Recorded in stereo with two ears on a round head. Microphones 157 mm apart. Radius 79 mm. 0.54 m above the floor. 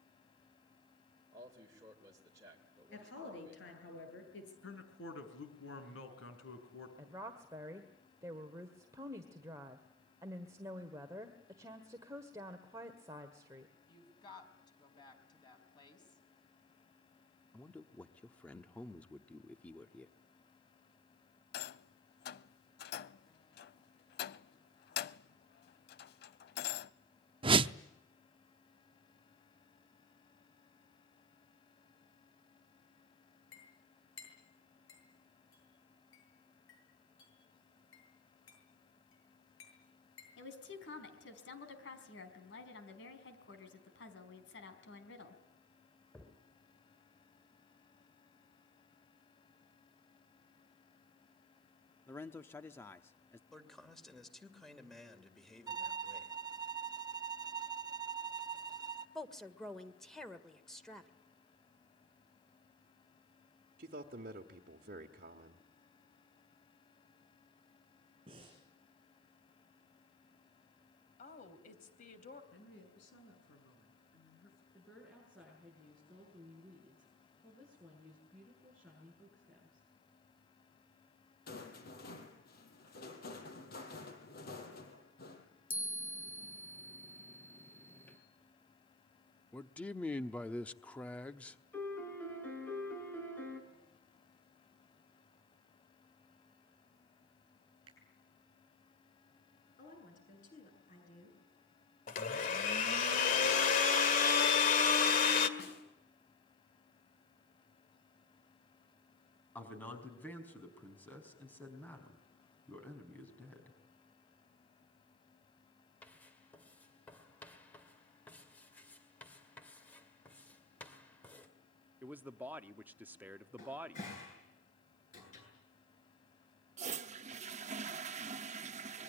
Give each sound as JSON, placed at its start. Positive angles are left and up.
{"t": 1.3, "sound": "a man speaking", "side_deg": -20, "distance_m": 2.5}
{"t": 2.9, "sound": "a woman speaking", "side_deg": 75, "distance_m": 8.5}
{"t": 4.6, "sound": "a man speaking", "side_deg": 80, "distance_m": 5.0}
{"t": 7.0, "sound": "a woman speaking", "side_deg": -20, "distance_m": 1.6}
{"t": 13.9, "sound": "a woman speaking", "side_deg": 25, "distance_m": 5.0}
{"t": 17.5, "sound": "a man speaking", "side_deg": 10, "distance_m": 0.9}
{"t": 21.5, "sound": "a rattle", "side_deg": 60, "distance_m": 0.6}
{"t": 27.4, "sound": "a whoosh", "side_deg": -30, "distance_m": 0.6}
{"t": 33.5, "sound": "a clink", "side_deg": 85, "distance_m": 8.0}
{"t": 40.4, "sound": "a woman speaking", "side_deg": 75, "distance_m": 4.5}
{"t": 46.1, "sound": "a thud", "side_deg": 10, "distance_m": 4.0}
{"t": 52.1, "sound": "a man speaking", "side_deg": 15, "distance_m": 0.8}
{"t": 53.5, "sound": "a man speaking", "side_deg": 0, "distance_m": 2.5}
{"t": 55.7, "sound": "a violin", "side_deg": -20, "distance_m": 0.9}
{"t": 59.1, "sound": "a woman speaking", "side_deg": 5, "distance_m": 1.7}
{"t": 63.8, "sound": "a man speaking", "side_deg": -55, "distance_m": 1.3}
{"t": 68.3, "sound": "breathing", "side_deg": -30, "distance_m": 7.0}
{"t": 71.2, "sound": "a woman speaking", "side_deg": 50, "distance_m": 3.5}
{"t": 72.5, "sound": "a woman speaking", "side_deg": 75, "distance_m": 7.0}
{"t": 74.7, "sound": "a woman speaking", "side_deg": 5, "distance_m": 7.5}
{"t": 81.5, "sound": "a rattle", "side_deg": 60, "distance_m": 4.5}
{"t": 85.7, "sound": "a chime", "side_deg": 10, "distance_m": 3.0}
{"t": 89.5, "sound": "a man speaking", "side_deg": 10, "distance_m": 0.8}
{"t": 91.7, "sound": "a piano", "side_deg": 10, "distance_m": 4.5}
{"t": 97.9, "sound": "a finger snap", "side_deg": -30, "distance_m": 8.0}
{"t": 99.8, "sound": "a woman speaking", "side_deg": 50, "distance_m": 8.5}
{"t": 102.1, "sound": "a blender", "side_deg": 45, "distance_m": 1.9}
{"t": 105.6, "sound": "a snare drum", "side_deg": 60, "distance_m": 5.5}
{"t": 109.5, "sound": "a man speaking", "side_deg": 10, "distance_m": 4.5}
{"t": 116.0, "sound": "writing", "side_deg": 10, "distance_m": 2.5}
{"t": 122.0, "sound": "a man speaking", "side_deg": -10, "distance_m": 0.7}
{"t": 123.6, "sound": "a cupboard door", "side_deg": 50, "distance_m": 10.0}
{"t": 126.8, "sound": "a toilet flushing", "side_deg": -40, "distance_m": 0.6}